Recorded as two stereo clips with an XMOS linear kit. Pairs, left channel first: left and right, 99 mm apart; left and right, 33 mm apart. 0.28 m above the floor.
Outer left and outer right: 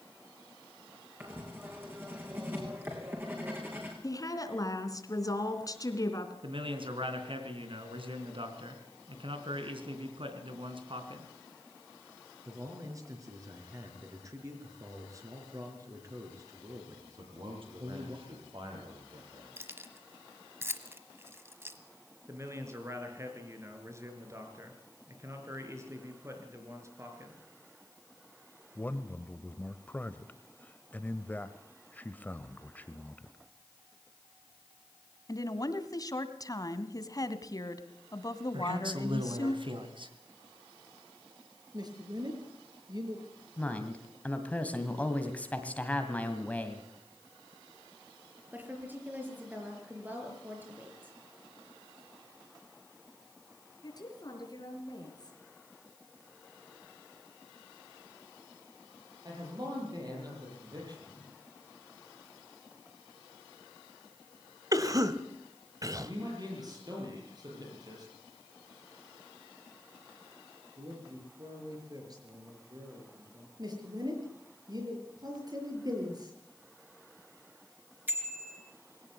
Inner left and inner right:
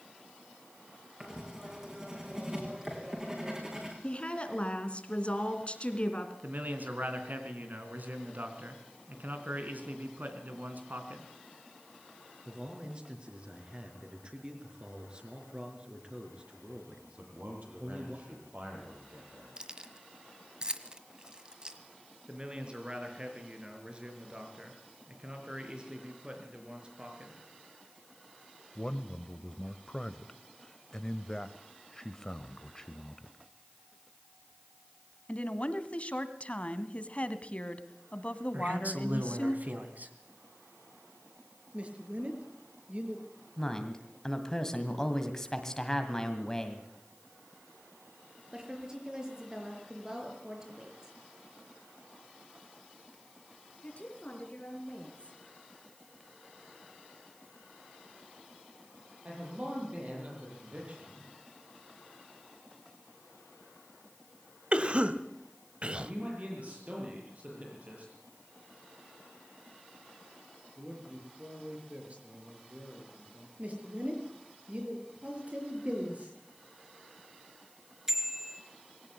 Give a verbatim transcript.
He had at last resolved to give up. The millions are rather heavy, you know, resumed the doctor. They cannot very easily be put into one's pocket. Of all instances I have that attribute the fall of small frogs or toads to whirlwinds, but most of them with fire. The millions are rather heavy, you know, resumed the doctor. They cannot very easily be put into one's pocket. One bundle was marked private, and in that she found what she wanted. And in a wonderfully short time, his head appeared above the Perhaps water in his suit. Feelings. Mister Grinnet, you look... Mind, I'm a person who always expects to have my own way. But for particulars, Isabella could well afford to wait. You're too fond of your own ways. I have long been of the conviction. We might be in the Stone Age, such as just. Mister Grinnet, you look positively bilious.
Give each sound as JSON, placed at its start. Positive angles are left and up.
{"t": 1.2, "sound": "writing", "side_deg": -20, "distance_m": 4.5}
{"t": 4.0, "sound": "a woman speaking", "side_deg": 35, "distance_m": 3.0}
{"t": 6.4, "sound": "a man speaking", "side_deg": -60, "distance_m": 3.0}
{"t": 12.4, "sound": "a man speaking", "side_deg": -35, "distance_m": 4.5}
{"t": 17.2, "sound": "a man speaking", "side_deg": -60, "distance_m": 9.0}
{"t": 19.6, "sound": "keys jangling", "side_deg": -25, "distance_m": 1.3}
{"t": 22.3, "sound": "a man speaking", "side_deg": -30, "distance_m": 4.5}
{"t": 28.8, "sound": "a man speaking", "side_deg": 15, "distance_m": 0.9}
{"t": 35.3, "sound": "a woman speaking", "side_deg": 40, "distance_m": 1.7}
{"t": 38.5, "sound": "a man speaking", "side_deg": -60, "distance_m": 2.5}
{"t": 41.7, "sound": "a man speaking", "side_deg": -45, "distance_m": 5.0}
{"t": 43.6, "sound": "a woman speaking", "side_deg": 15, "distance_m": 2.0}
{"t": 48.5, "sound": "a woman speaking", "side_deg": -20, "distance_m": 5.5}
{"t": 53.8, "sound": "a woman speaking", "side_deg": 40, "distance_m": 5.5}
{"t": 59.2, "sound": "a man speaking", "side_deg": -45, "distance_m": 9.5}
{"t": 64.7, "sound": "a cough", "side_deg": -35, "distance_m": 1.4}
{"t": 66.0, "sound": "a man speaking", "side_deg": -45, "distance_m": 8.0}
{"t": 70.8, "sound": "a man speaking", "side_deg": -40, "distance_m": 6.0}
{"t": 73.6, "sound": "a man speaking", "side_deg": -45, "distance_m": 6.5}
{"t": 78.1, "sound": "a bicycle bell", "side_deg": -20, "distance_m": 3.0}